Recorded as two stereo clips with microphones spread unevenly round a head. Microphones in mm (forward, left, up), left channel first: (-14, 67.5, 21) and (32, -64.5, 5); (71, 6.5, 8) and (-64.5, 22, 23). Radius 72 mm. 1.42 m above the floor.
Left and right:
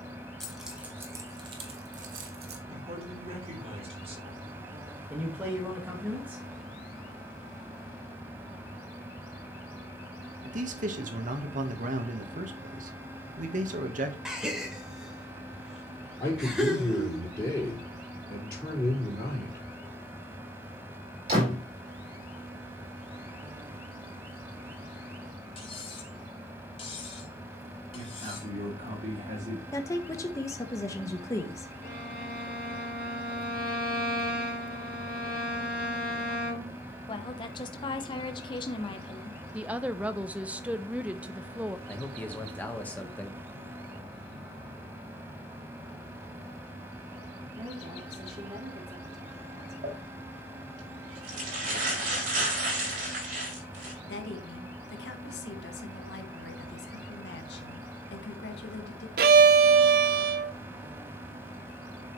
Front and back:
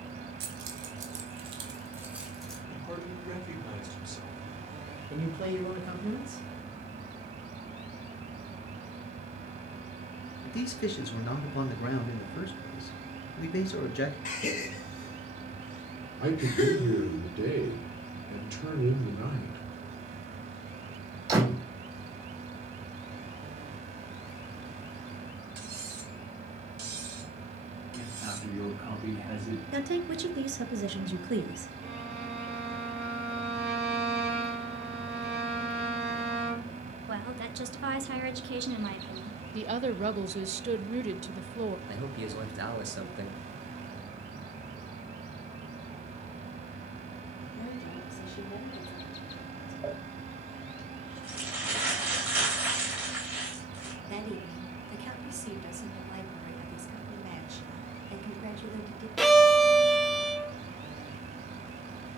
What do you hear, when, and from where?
0.4 s keys jangling: 165° right, 1.8 m; by 2.6 s 95° right, 1.5 m
2.7 s a man speaking: 125° right, 3.5 m
5.1 s a man speaking: 150° right, 1.7 m
10.4 s a man speaking: 35° right, 1.4 m
14.2 s a gasp: 20° left, 1.6 m
16.2 s a man speaking: 175° right, 5 m
21.3 s a door slam: 120° right, 4.5 m
25.6 s cutlery clinking: 165° left, 4 m
27.9 s a man speaking: 120° right, 2.5 m
29.7 s a woman speaking: straight behind, 1.0 m
31.8 s a violin: 105° right, 3 m
37.1 s a woman speaking: 170° left, 1.0 m
39.5 s a woman speaking: 155° right, 0.5 m
41.9 s a man speaking: 170° right, 1.4 m
47.5 s a woman speaking: 15° right, 2.5 m
49.8 s crumpling: 110° right, 4 m
54.1 s a woman speaking: 130° left, 1.9 m
59.2 s a violin: 95° right, 0.6 m